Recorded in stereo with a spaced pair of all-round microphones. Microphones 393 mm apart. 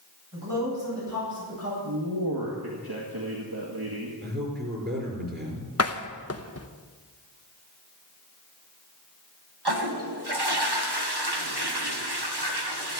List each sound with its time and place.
0.3 s a man speaking: 40° right (ahead or behind), 8.5 m
1.8 s a man speaking: 70° right (ahead or behind), 2 m
4.2 s a man speaking: 25° right (ahead or behind), 5.5 m
5.8 s a door slam: 35° left (ahead or behind), 1.1 m
9.7 s a toilet flushing: 75° right (ahead or behind), 1.7 m